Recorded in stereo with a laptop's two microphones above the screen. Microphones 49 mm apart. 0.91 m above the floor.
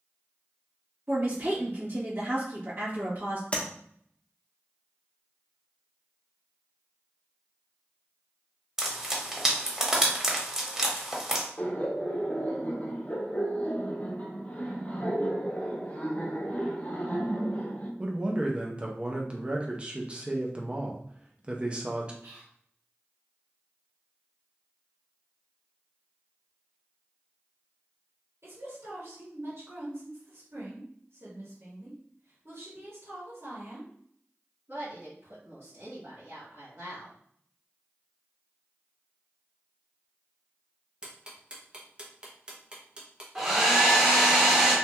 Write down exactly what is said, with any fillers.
For Miss Peyton, continued the housekeeper after a pause. Would wonder then that one of the records should say of them all that they saw t- Is Miss Darcy much grown since the spring? Said Miss Bingley. Will she be as tall as I am? But it'd put most anybody out, I allow.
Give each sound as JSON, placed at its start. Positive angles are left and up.
{"t": 1.1, "sound": "a woman speaking", "side_deg": -50, "distance_m": 1.2}
{"t": 3.5, "sound": "tapping", "side_deg": 25, "distance_m": 0.6}
{"t": 8.8, "sound": "frying", "side_deg": -10, "distance_m": 1.0}
{"t": 11.6, "sound": "laughter", "side_deg": 35, "distance_m": 0.7}
{"t": 18.0, "sound": "a man speaking", "side_deg": -25, "distance_m": 0.5}
{"t": 22.2, "sound": "whispering", "side_deg": -70, "distance_m": 1.7}
{"t": 28.4, "sound": "a woman speaking", "side_deg": -65, "distance_m": 1.5}
{"t": 34.7, "sound": "a woman speaking", "side_deg": -50, "distance_m": 1.3}
{"t": 41.0, "sound": "ticking", "side_deg": -20, "distance_m": 0.8}
{"t": 43.4, "sound": "a hair dryer", "side_deg": -10, "distance_m": 0.7}